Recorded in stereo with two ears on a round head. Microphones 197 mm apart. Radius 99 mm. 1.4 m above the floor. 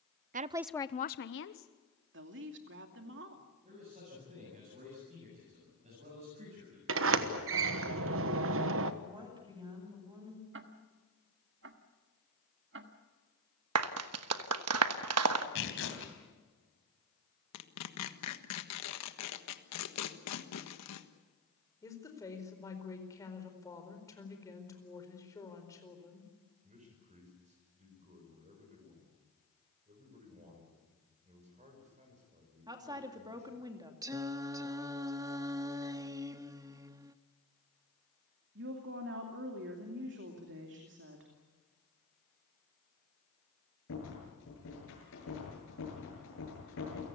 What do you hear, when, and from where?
0.3 s a woman speaking: 35° right (ahead or behind), 0.6 m; by 1.7 s 60° left (ahead or behind), 1.2 m
2.1 s a woman speaking: 55° right (ahead or behind), 2.5 m
3.6 s a man speaking: 30° right (ahead or behind), 8 m
6.9 s a sliding door: 60° right (ahead or behind), 1.3 m
9.0 s a woman speaking: 20° right (ahead or behind), 9 m
10.5 s ticking: 55° right (ahead or behind), 1.6 m
13.8 s a clap: 75° right (ahead or behind), 1.3 m
15.6 s tearing paper: 60° left (ahead or behind), 3.5 m
17.5 s tearing paper: 85° left, 1.5 m
21.8 s a woman speaking: 15° left (ahead or behind), 4.5 m
26.6 s a man speaking: 35° right (ahead or behind), 6.5 m
32.7 s a woman speaking: 20° right (ahead or behind), 2.5 m
34.0 s singing: 15° right (ahead or behind), 0.8 m
38.5 s a woman speaking: 55° right (ahead or behind), 2.5 m
43.9 s a rattle: 55° left (ahead or behind), 9 m